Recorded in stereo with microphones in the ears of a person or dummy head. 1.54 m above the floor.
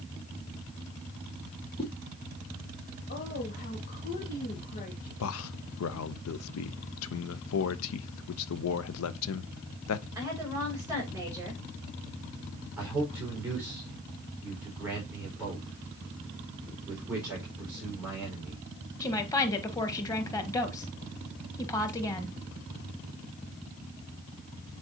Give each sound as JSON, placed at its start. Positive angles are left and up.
{"t": 1.8, "sound": "a whoosh", "side_deg": 30, "distance_m": 1.6}
{"t": 3.1, "sound": "a woman speaking", "side_deg": 45, "distance_m": 1.6}
{"t": 5.2, "sound": "a man speaking", "side_deg": 80, "distance_m": 0.5}
{"t": 10.2, "sound": "a woman speaking", "side_deg": -20, "distance_m": 5.0}
{"t": 12.8, "sound": "a man speaking", "side_deg": -10, "distance_m": 4.5}
{"t": 19.0, "sound": "a woman speaking", "side_deg": 20, "distance_m": 1.6}